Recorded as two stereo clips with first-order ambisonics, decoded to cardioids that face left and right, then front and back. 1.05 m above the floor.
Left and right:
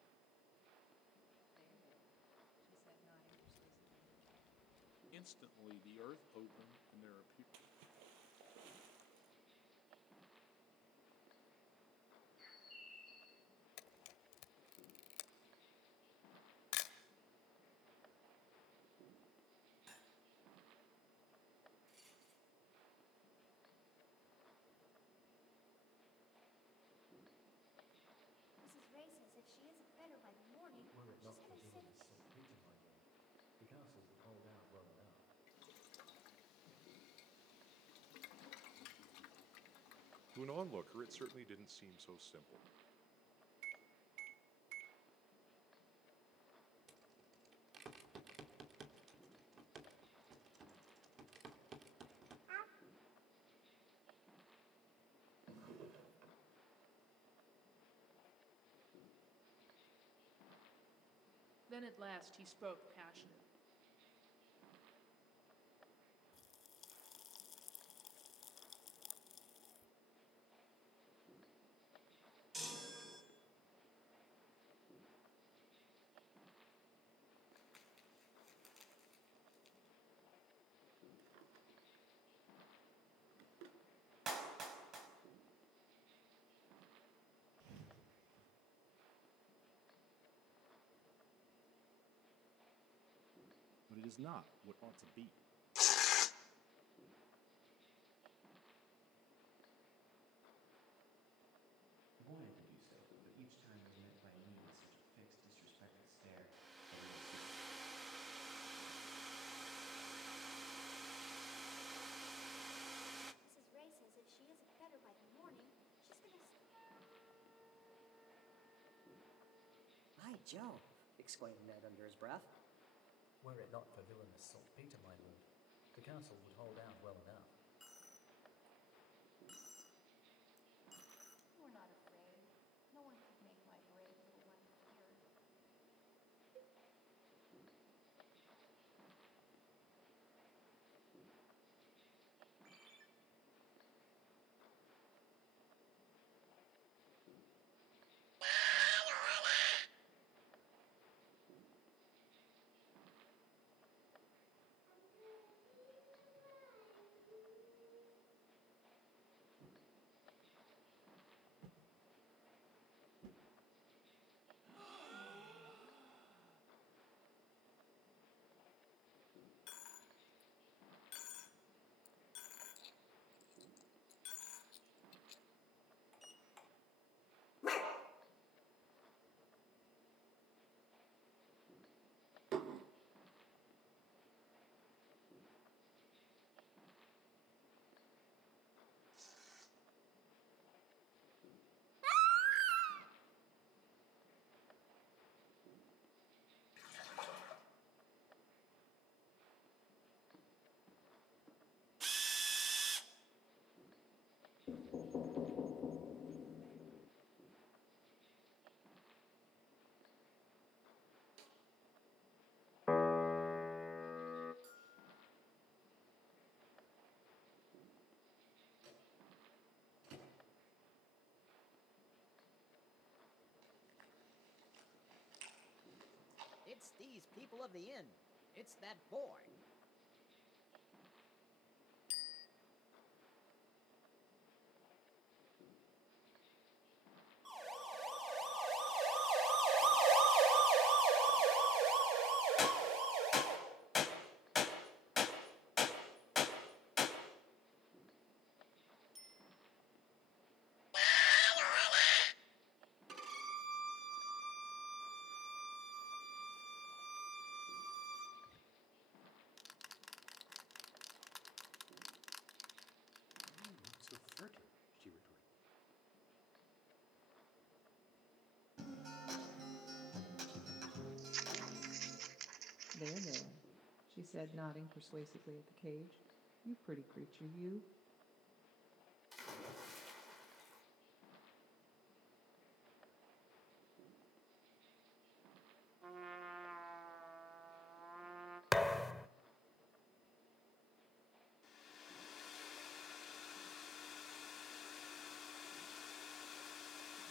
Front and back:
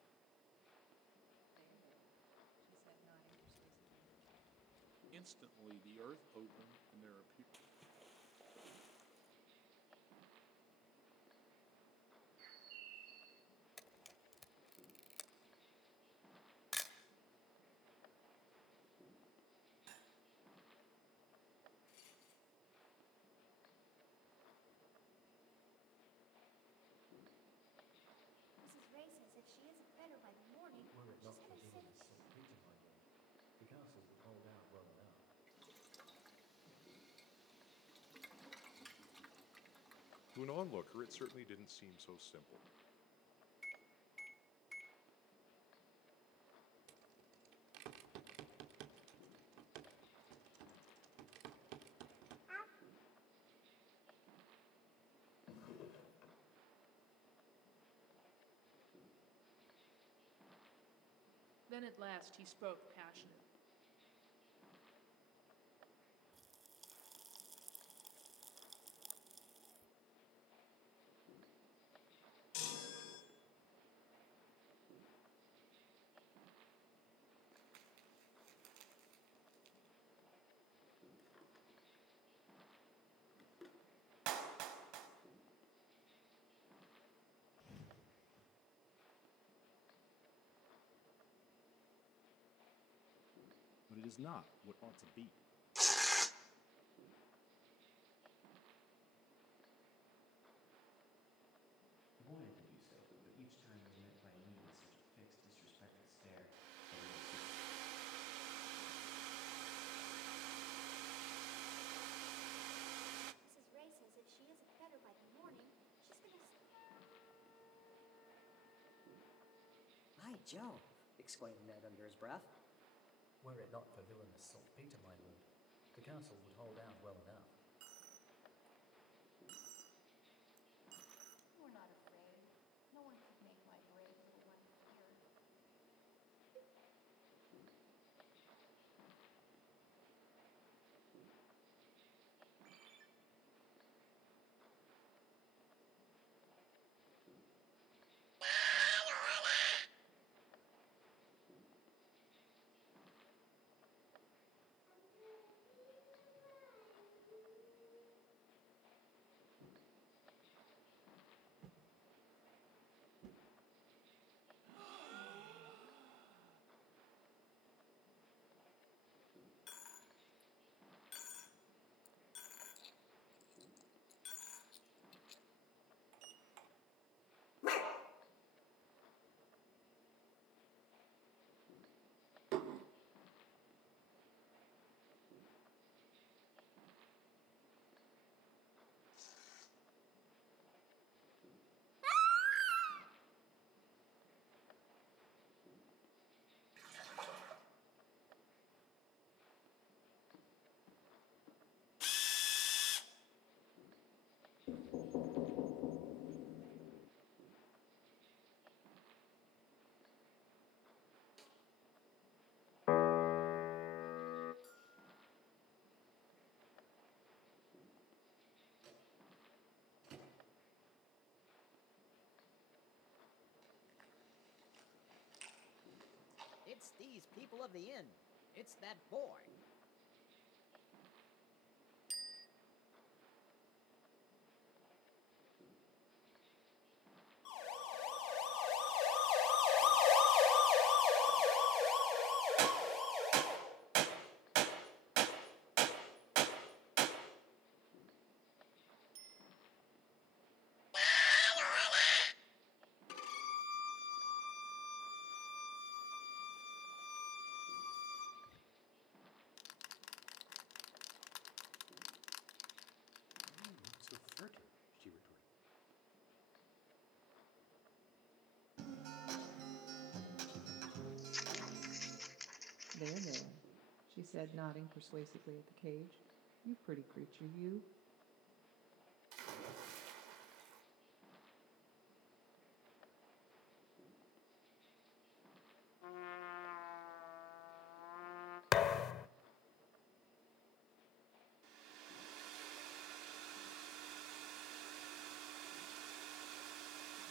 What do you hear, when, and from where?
1.5 s a woman speaking: straight behind, 7.5 m; by 4.3 s 170° right, 8 m
3.3 s a child speaking: 70° left, 0.9 m
5.1 s a man speaking: 120° left, 1.4 m
7.5 s a splash: 95° right, 4 m
12.4 s a bird: straight behind, 7 m
13.8 s a camera shutter: 85° left, 1.5 m
19.9 s cutlery clinking: 165° right, 4 m
21.9 s a rattle: 20° right, 8.5 m
28.6 s a woman speaking: 175° left, 5 m
30.9 s a man speaking: 160° right, 5.5 m
35.5 s boiling: 95° left, 1.9 m
40.4 s a man speaking: 25° right, 0.8 m
43.6 s a microwave: 90° right, 0.5 m
46.9 s a rattle: 155° right, 2.5 m
52.5 s a child speaking: 90° right, 0.9 m
55.5 s a drawer: 45° right, 3 m
61.7 s a woman speaking: 160° right, 1.8 m
66.3 s a pop: 115° left, 0.6 m
72.5 s a chime: 15° right, 6 m
77.5 s crumpling: straight behind, 5.5 m
81.2 s a drawer: 85° right, 3.5 m
84.3 s a clap: 155° right, 5.5 m
87.6 s a thud: 75° right, 8 m
93.9 s a man speaking: 55° right, 0.6 m
95.8 s tearing paper: 90° left, 0.8 m
102.2 s a man speaking: 75° right, 6 m
106.5 s a hair dryer: 170° right, 1.4 m
113.4 s a woman speaking: 155° left, 4.5 m
116.6 s a flute: 20° right, 7.5 m
120.2 s a man speaking: 75° right, 2.0 m
123.4 s a man speaking: 85° left, 3.5 m
127.8 s a dropped coin: 175° left, 2.5 m
131.5 s a woman speaking: 10° left, 5.5 m
136.6 s a cowbell: 140° right, 1.5 m
142.6 s a ringtone: 130° right, 6 m
148.4 s a shout: 125° right, 0.7 m
154.8 s singing: 70° right, 9 m
159.6 s a whoosh: 130° right, 2 m
164.6 s a gasp: 155° right, 2 m
169.7 s a dropped coin: 55° left, 1.9 m
176.1 s a sliding door: 175° left, 1.7 m
177.6 s a dog barking: 20° left, 4.5 m
182.5 s dishes clattering: 145° right, 1.4 m
189.1 s tearing paper: 15° right, 2 m
192.0 s a baby crying: 125° right, 1.5 m
196.8 s a splash: 125° left, 4 m
200.3 s footsteps: 15° right, 9 m; by 202.2 s 5° right, 10 m
202.0 s a drill: 20° right, 1.3 m
204.7 s knocking: 25° left, 1.0 m
211.4 s a snare drum: 100° right, 5 m
212.9 s a piano: 10° left, 1.1 m
214.6 s a bell: 75° right, 9.5 m
218.8 s a microwave: 130° right, 8 m
223.6 s chewing: 110° right, 8 m
226.7 s a man speaking: 10° left, 0.8 m
232.1 s a bicycle bell: 100° left, 2 m
237.4 s a siren: 20° right, 10 m; by 243.6 s 85° right, 7.5 m
242.6 s a gunshot: 165° left, 3 m
249.2 s a bicycle bell: 165° right, 8.5 m
250.9 s a shout: 65° left, 0.5 m
253.1 s a violin: 25° right, 6.5 m
258.5 s ticking: 5° left, 0.7 m
263.5 s a man speaking: 20° left, 2.5 m
268.8 s a guitar: 155° right, 8.5 m
271.2 s scissors: 85° right, 0.6 m
272.9 s a woman speaking: 175° right, 1.3 m
279.3 s a splash: 175° right, 5 m
286.0 s a trumpet: 20° right, 1.8 m
288.7 s a thud: 10° left, 0.8 m
291.6 s a hair dryer: 155° left, 3 m